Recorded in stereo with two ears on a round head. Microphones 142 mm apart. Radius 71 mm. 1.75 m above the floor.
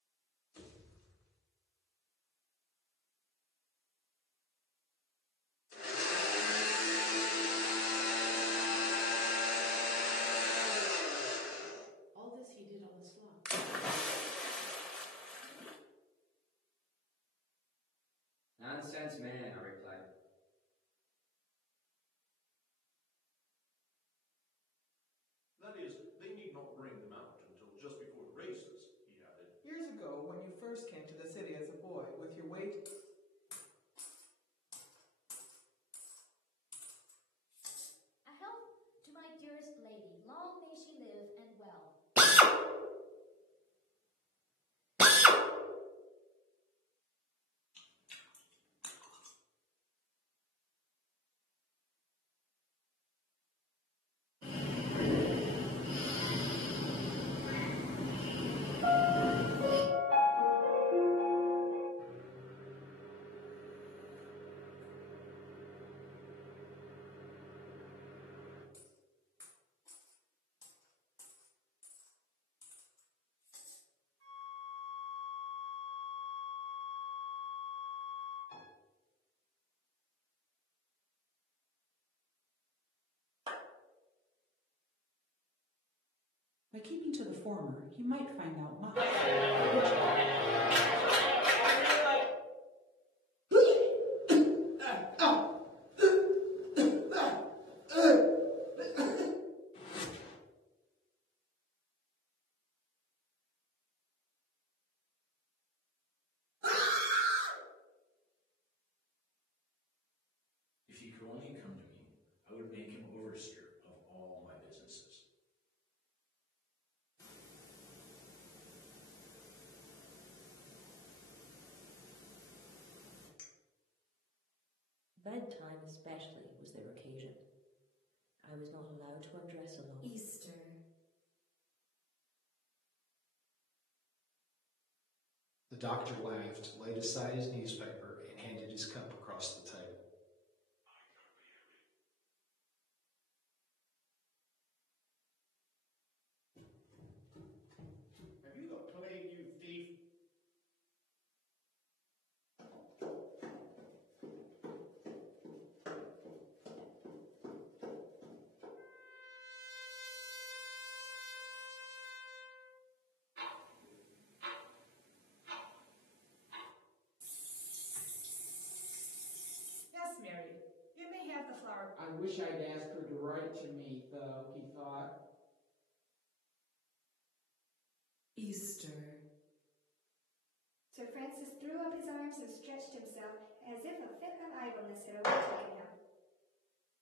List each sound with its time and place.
0.5 s a pop: 25° left (ahead or behind), 1.4 m
5.7 s a blender: 55° left (ahead or behind), 1.7 m
12.2 s a woman speaking: 55° right (ahead or behind), 0.7 m
13.4 s a splash: 5° left (ahead or behind), 0.5 m
18.6 s a man speaking: 20° right (ahead or behind), 1.7 m
25.6 s a man speaking: 5° left (ahead or behind), 1.4 m
29.6 s a woman speaking: 25° left (ahead or behind), 0.8 m
32.9 s a dropped coin: 25° left (ahead or behind), 1.1 m
38.3 s a woman speaking: 20° left (ahead or behind), 0.8 m
42.2 s a drill: 10° right (ahead or behind), 0.6 m
47.8 s chewing: 5° left (ahead or behind), 1.1 m
54.4 s breathing: 35° left (ahead or behind), 1.1 m
58.8 s a piano: 35° right (ahead or behind), 1.0 m
62.0 s a microwave: 10° right (ahead or behind), 1.1 m
68.7 s a dropped coin: 20° left (ahead or behind), 1.3 m
74.2 s a flute: 30° left (ahead or behind), 1.8 m
78.5 s a piano: 40° left (ahead or behind), 1.7 m
83.5 s a clap: 25° right (ahead or behind), 1.2 m
86.7 s a woman speaking: 40° right (ahead or behind), 0.7 m
89.0 s a clap: 10° right (ahead or behind), 1.9 m
93.5 s a shout: 75° right (ahead or behind), 1.6 m
99.8 s a whoosh: 35° left (ahead or behind), 0.5 m
106.6 s a scream: 65° right (ahead or behind), 1.4 m
110.9 s a man speaking: 60° left (ahead or behind), 1.5 m
117.2 s a hiss: 20° left (ahead or behind), 1.0 m
123.4 s a clink: 35° left (ahead or behind), 1.2 m
125.2 s a woman speaking: 35° right (ahead or behind), 0.5 m
130.0 s a woman speaking: 30° left (ahead or behind), 1.9 m
135.7 s a man speaking: 5° left (ahead or behind), 0.8 m
140.9 s whispering: 20° right (ahead or behind), 0.5 m
146.6 s running footsteps: 15° left (ahead or behind), 2.0 m; by 148.3 s 35° left (ahead or behind), 2.5 m
148.4 s a man speaking: 35° left (ahead or behind), 1.2 m
152.6 s running footsteps: 30° left (ahead or behind), 2.0 m; by 158.7 s 25° right (ahead or behind), 3 m
158.8 s a trumpet: 15° right (ahead or behind), 0.8 m
163.4 s ticking: 60° right (ahead or behind), 0.6 m
167.2 s a running tap: 25° right (ahead or behind), 0.9 m
169.9 s a woman speaking: 80° right, 0.9 m
172.0 s a woman speaking: 30° right (ahead or behind), 0.6 m
178.4 s a woman speaking: centre (ahead or behind), 0.6 m
180.9 s a woman speaking: 40° right (ahead or behind), 0.6 m
185.2 s a gunshot: 20° left (ahead or behind), 1.1 m